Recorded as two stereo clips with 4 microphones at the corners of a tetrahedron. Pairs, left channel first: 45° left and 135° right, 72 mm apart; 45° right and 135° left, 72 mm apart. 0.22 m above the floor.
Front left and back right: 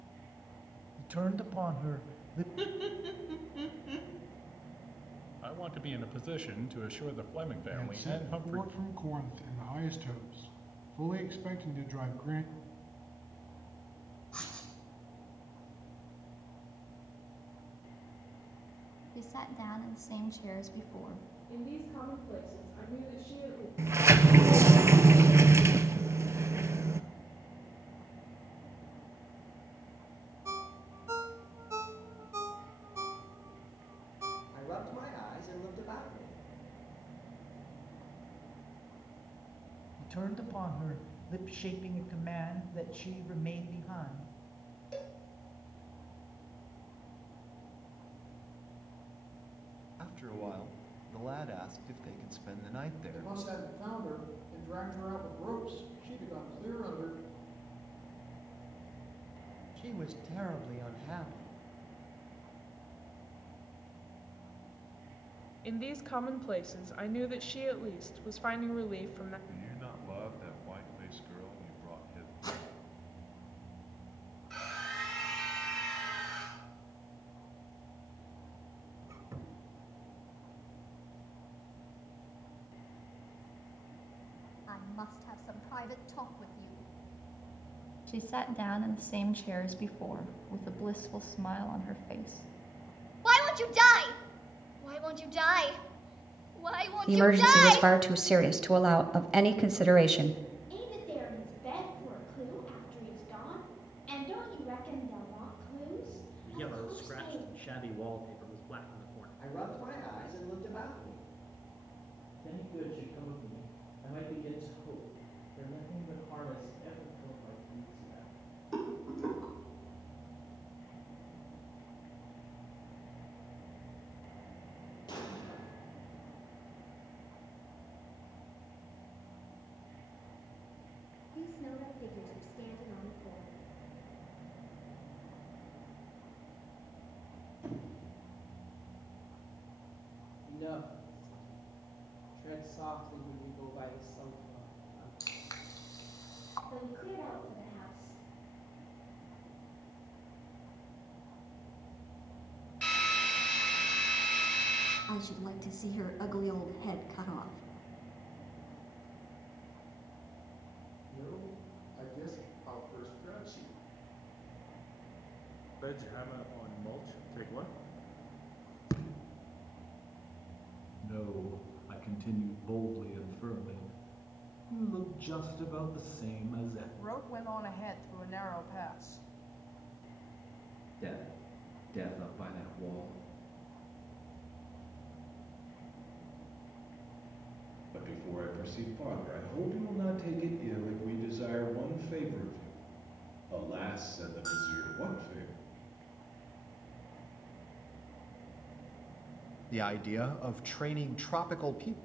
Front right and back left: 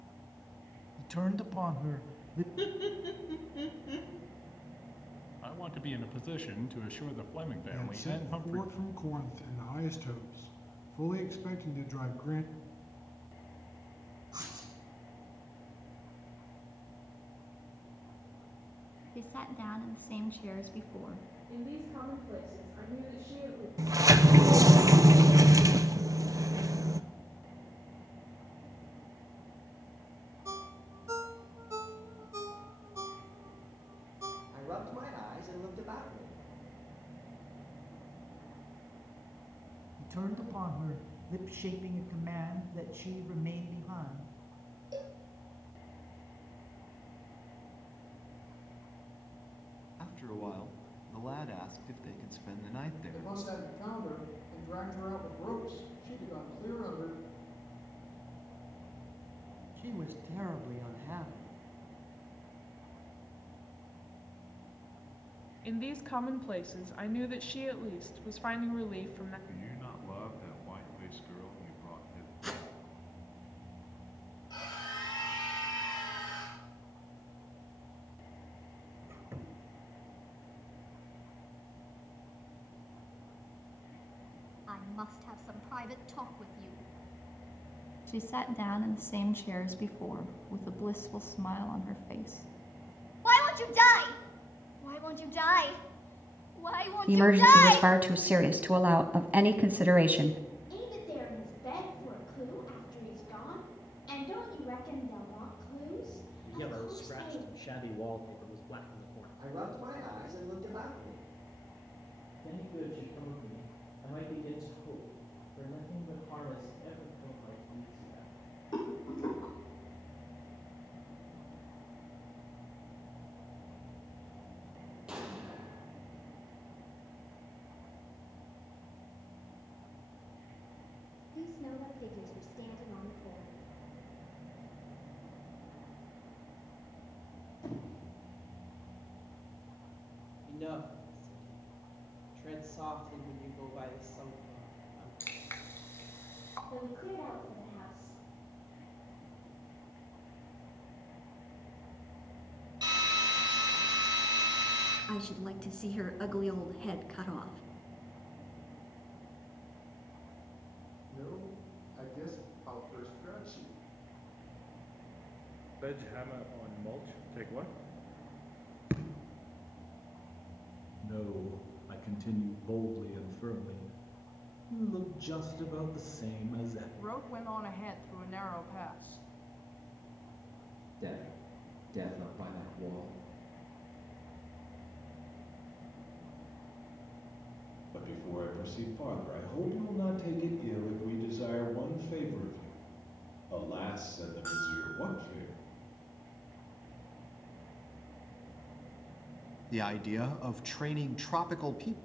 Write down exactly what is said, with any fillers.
He turned upon her. I want to be in a position to assure the Fleming family and, and Humphrey forth from Corinth in the highest hopes, fully expecting to drive Grant. They sat down in the same chair as before. In these common places, I knew that she would... I rubbed my eyes and looked about me. He turned upon her, lips shaping a command that she remain behind. After a while, the lad asked if they could spend the night there. Once I had found her and dragged her out with ropes, she had gone clear under. She was terribly unhappy. In these common places, I knew that she, at least, was finding relief from that. Do you not love that white-faced girl you brought hither? I must have some private talk with you. She sat down in the same chair as before, with a blissful smile on her face. Why won't you die? Why won't you die? Why won't you die? The emergency was far too serious to allow of any consideration. Ain't it there in his bed for a clue after he's gone? And don't you reckon they'll want clues? The yellow, scratched, and shabby wallpaper was black in the corner. I rubbed my eyes and looked about me. If any good should come of me, I might begin to hope, for nothing but harmless ever killed my griefs back. You smell the figures are standing on the floor. Enough, said he. Tread softly when you go by the sofa. So we cleared out for the house. I should like to see her ugly old head cut off. No, I guess I'll first scratch you. Sledgehammer on mulch, take what? No, I continued boldly and firmly. You look just about the same as ever. Road went on ahead through a narrow pass. Death. Death up by that wall. But before I proceed farther, I hope you will not take it ill if we desire one favor of you. Alas, said the vizier, what favor? The idea of training tropical people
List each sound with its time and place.
1.0 s a man speaking: 110° right, 1.1 m; by 2.5 s 165° left, 1.2 m
2.6 s laughter: 50° right, 3 m
5.4 s a man speaking: 85° right, 1.0 m
7.7 s a man speaking: 75° right, 1.8 m
14.3 s writing: 120° left, 9.5 m
19.1 s a woman speaking: 15° left, 1.6 m
21.5 s a woman speaking: 80° left, 7 m
23.8 s a sliding door: 170° left, 0.7 m
30.4 s a ringtone: 175° left, 1.3 m
34.5 s a man speaking: 70° left, 6 m
40.0 s a man speaking: 110° left, 1.4 m
44.9 s a cowbell: 125° left, 3 m
50.0 s a man speaking: 85° right, 1.2 m
53.1 s a woman speaking: 60° right, 7.5 m
59.8 s a man speaking: 155° left, 1.5 m
65.7 s a woman speaking: 15° right, 0.9 m
69.5 s a man speaking: 85° right, 1.8 m
72.4 s a whoosh: 45° left, 2.5 m
74.5 s a scream: 40° right, 4.5 m
79.0 s a squeak: 175° right, 1.8 m
84.7 s a woman speaking: 55° left, 1.5 m
88.1 s a woman speaking: 10° right, 1.2 m
93.2 s a shout: 60° right, 1.1 m
97.1 s a woman speaking: 155° left, 1.0 m
100.7 s a woman speaking: 30° right, 8.5 m
106.5 s a man speaking: 25° right, 3 m
109.4 s a man speaking: 110° left, 8 m
112.4 s a man speaking: 15° right, 5.5 m
118.7 s a rattle: 40° right, 7.5 m
125.1 s an explosion: 60° left, 3.5 m
131.3 s a woman speaking: 10° right, 4 m
137.6 s a squeak: 70° right, 5.5 m
140.4 s a woman speaking: 35° left, 5.5 m
145.2 s dripping: 10° left, 1.7 m
146.7 s a woman speaking: 10° right, 5.5 m
152.8 s a drill: 120° left, 5.5 m
155.1 s a woman speaking: 35° left, 2 m
161.1 s a man speaking: 30° left, 7 m
165.8 s hammering: 75° left, 1.6 m
171.0 s a man speaking: 20° right, 3 m
177.0 s a woman speaking: 10° left, 1.3 m
181.0 s a man speaking: 110° left, 4 m
187.9 s a man speaking: 70° right, 5.5 m
194.4 s a bell: 15° left, 5 m
199.7 s a man speaking: 20° left, 1.0 m